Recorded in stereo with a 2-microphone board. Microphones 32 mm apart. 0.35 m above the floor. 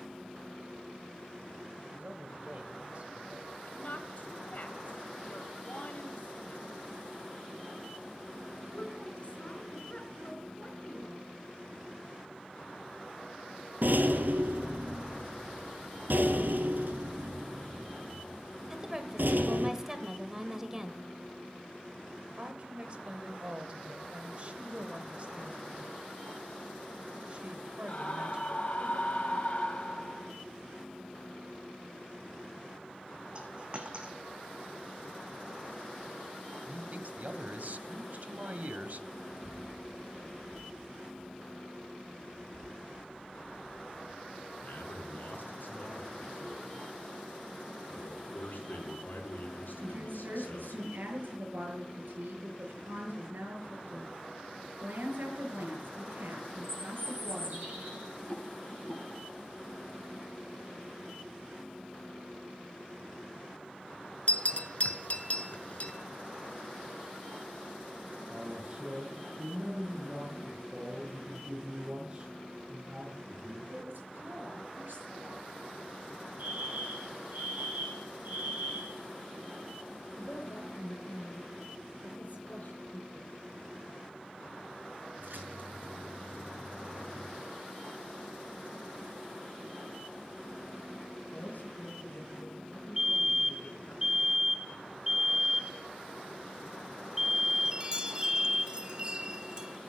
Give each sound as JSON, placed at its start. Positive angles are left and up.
{"t": 1.9, "sound": "a man speaking", "side_deg": -50, "distance_m": 1.5}
{"t": 3.7, "sound": "a woman speaking", "side_deg": 50, "distance_m": 2.0}
{"t": 8.7, "sound": "a woman speaking", "side_deg": 40, "distance_m": 4.0}
{"t": 13.8, "sound": "a rattle", "side_deg": -70, "distance_m": 1.4}
{"t": 18.7, "sound": "a woman speaking", "side_deg": -15, "distance_m": 1.6}
{"t": 22.4, "sound": "a woman speaking", "side_deg": -40, "distance_m": 1.7}
{"t": 27.9, "sound": "a scream", "side_deg": 45, "distance_m": 2.5}
{"t": 33.4, "sound": "a dropped coin", "side_deg": -35, "distance_m": 2.5}
{"t": 36.7, "sound": "a man speaking", "side_deg": -60, "distance_m": 1.5}
{"t": 39.3, "sound": "a child speaking", "side_deg": -50, "distance_m": 4.5}
{"t": 44.6, "sound": "a man speaking", "side_deg": 70, "distance_m": 5.0}
{"t": 49.8, "sound": "a woman speaking", "side_deg": -75, "distance_m": 8.0}
{"t": 56.6, "sound": "a bird", "side_deg": -65, "distance_m": 8.0}
{"t": 58.3, "sound": "a rattle", "side_deg": 30, "distance_m": 4.0}
{"t": 64.3, "sound": "a bell", "side_deg": 45, "distance_m": 1.0}
{"t": 68.3, "sound": "a man speaking", "side_deg": -25, "distance_m": 6.5}
{"t": 73.7, "sound": "a woman speaking", "side_deg": -75, "distance_m": 6.5}
{"t": 76.4, "sound": "a fire alarm", "side_deg": -70, "distance_m": 6.5}
{"t": 80.2, "sound": "a woman speaking", "side_deg": 60, "distance_m": 4.5}
{"t": 85.2, "sound": "a splash", "side_deg": -75, "distance_m": 5.5}
{"t": 91.3, "sound": "a man speaking", "side_deg": 60, "distance_m": 3.5}
{"t": 93.0, "sound": "a fire alarm", "side_deg": -15, "distance_m": 2.0}
{"t": 97.7, "sound": "a chime", "side_deg": -25, "distance_m": 1.0}